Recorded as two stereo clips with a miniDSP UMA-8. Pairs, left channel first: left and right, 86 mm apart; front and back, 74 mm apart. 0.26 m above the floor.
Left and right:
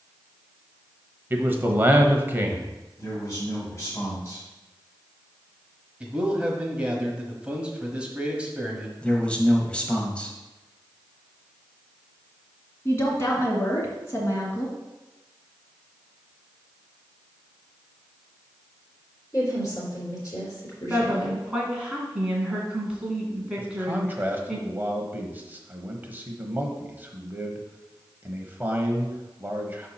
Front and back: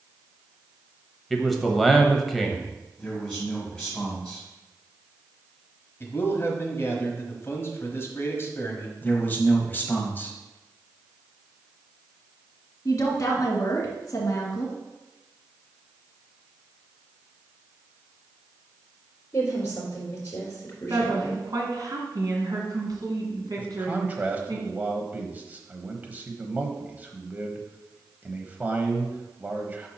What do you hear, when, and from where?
1.3 s a man speaking: 85° right, 1.0 m
3.0 s a man speaking: 65° left, 1.9 m
6.0 s a man speaking: 20° right, 1.4 m
9.0 s a man speaking: 30° left, 1.3 m
12.8 s a woman speaking: 35° left, 2.5 m
19.3 s a woman speaking: 40° left, 3.5 m
20.9 s a woman speaking: 165° right, 2.5 m
23.6 s a man speaking: 135° right, 1.1 m